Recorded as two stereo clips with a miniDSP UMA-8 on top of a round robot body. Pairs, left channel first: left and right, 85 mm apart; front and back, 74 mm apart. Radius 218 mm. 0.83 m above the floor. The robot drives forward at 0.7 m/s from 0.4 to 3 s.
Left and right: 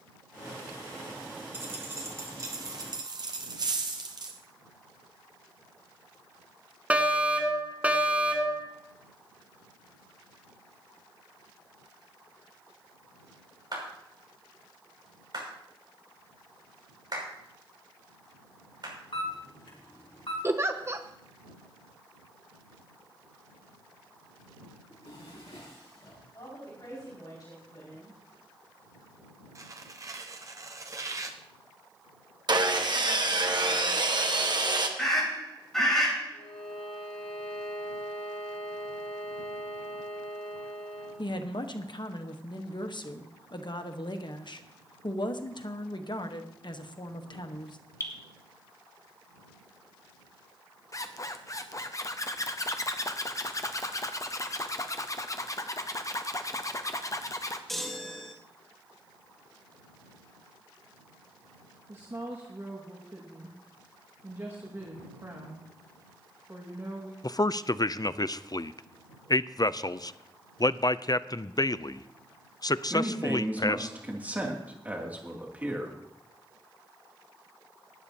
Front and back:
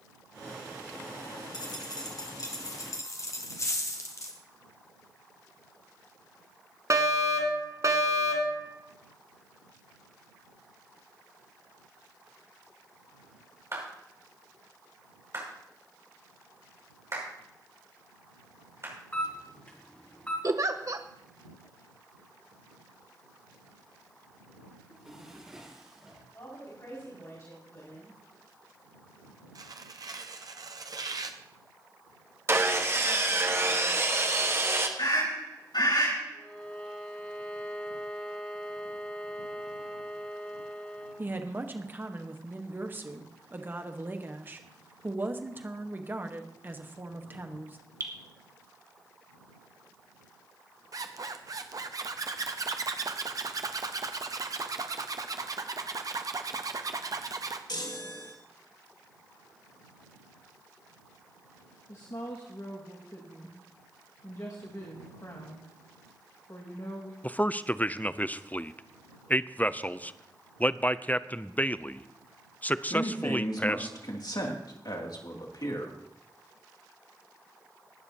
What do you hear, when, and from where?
1.5 s a dropped coin: 25° right, 1.9 m; by 4.4 s 50° right, 1.1 m
6.9 s a fire alarm: 160° right, 3 m
13.7 s a clap: 125° right, 6 m
19.1 s a camera shutter: 70° left, 3.5 m
20.4 s a giggle: 145° right, 1.2 m
24.9 s a drawer: 100° left, 3.5 m
26.3 s a woman speaking: 45° left, 5 m
29.6 s tearing paper: 145° right, 0.7 m
32.5 s sawing: 125° right, 1.4 m
35.0 s a scream: 5° left, 9.5 m
36.3 s a violin: 75° left, 0.8 m
41.2 s a woman speaking: 120° left, 1.2 m
48.0 s dripping: 140° left, 2 m
50.9 s a zipper: 145° left, 0.8 m
57.7 s a chime: 5° left, 2.0 m
61.9 s a woman speaking: 35° right, 2 m
67.2 s a man speaking: 65° left, 0.6 m
72.9 s a man speaking: 20° right, 2.5 m